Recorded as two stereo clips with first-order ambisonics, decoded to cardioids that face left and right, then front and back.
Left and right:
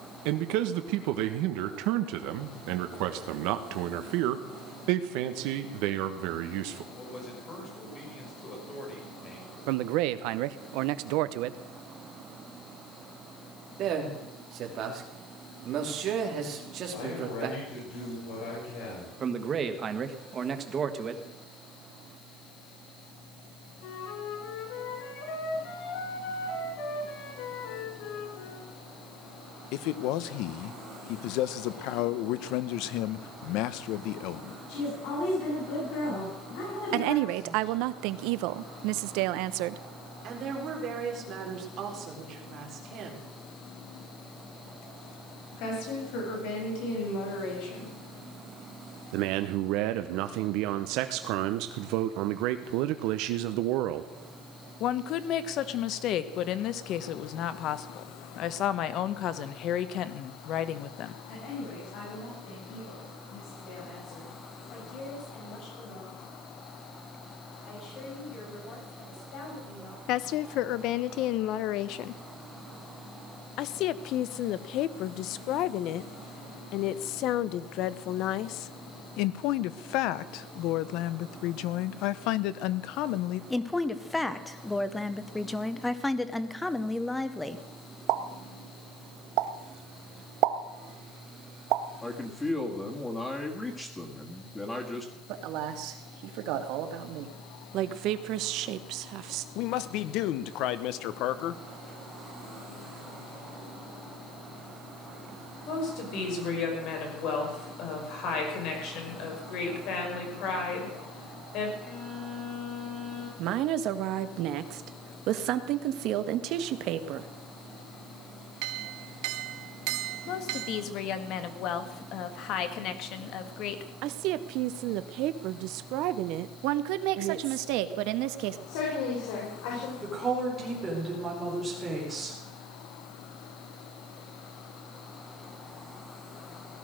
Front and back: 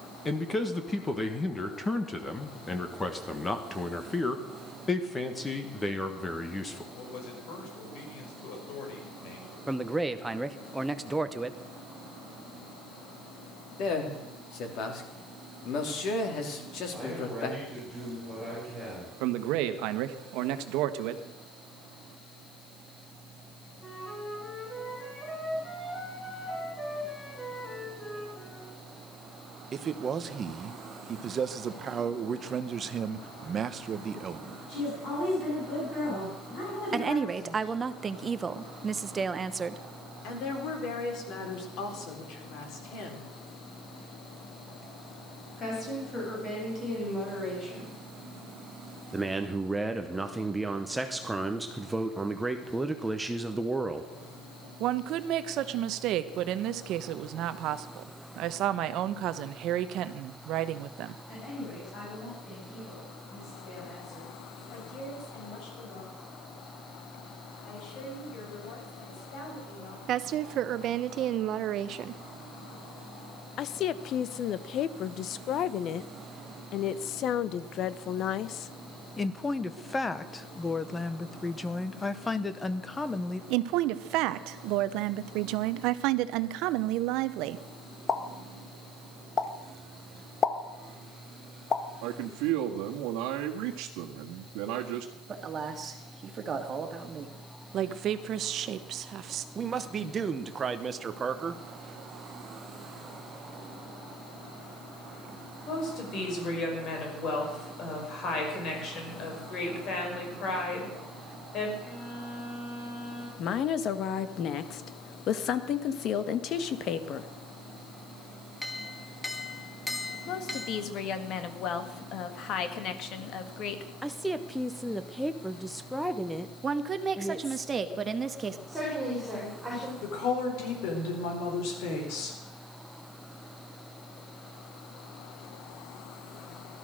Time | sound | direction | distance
0.2 | a man speaking | 75° right | 1.2 m
6.9 | a man speaking | 25° left | 5.5 m
9.7 | a man speaking | 95° right | 0.7 m
13.8 | a man speaking | 45° right | 3.5 m
16.9 | a man speaking | 75° left | 7 m
19.2 | a man speaking | 155° right | 1.3 m
23.8 | a flute | 85° left | 3.5 m
29.7 | a man speaking | 115° left | 1.0 m
34.7 | a woman speaking | 60° left | 8.5 m
36.9 | a woman speaking | 105° right | 0.8 m
40.2 | a woman speaking | 40° right | 4 m
45.6 | a woman speaking | 70° left | 8 m
49.1 | a man speaking | 95° right | 0.7 m
54.8 | a woman speaking | 135° left | 1.0 m
61.3 | a woman speaking | 55° left | 8.5 m
64.7 | a woman speaking | 40° left | 6.5 m
70.1 | a woman speaking | 130° left | 0.7 m
73.6 | a woman speaking | 50° left | 0.7 m
79.2 | a woman speaking | 75° left | 0.8 m
83.5 | a woman speaking | 175° left | 0.8 m
88.1 | a pop | 65° right | 1.1 m
92.0 | a man speaking | 170° left | 1.6 m
95.3 | a man speaking | 115° right | 2.5 m
97.7 | a woman speaking | 125° right | 1.0 m
99.5 | a man speaking | 115° left | 1.0 m
105.7 | a woman speaking | 50° left | 5.5 m
111.8 | a violin | 65° left | 7.5 m
113.4 | a woman speaking | 50° right | 1.2 m
118.6 | a clink | 80° right | 1.0 m
120.3 | a woman speaking | 45° left | 1.7 m
124.0 | a woman speaking | 90° right | 0.6 m
126.6 | a woman speaking | 105° right | 1.2 m
128.7 | a woman speaking | 90° left | 5 m
130.0 | a woman speaking | 10° right | 4.5 m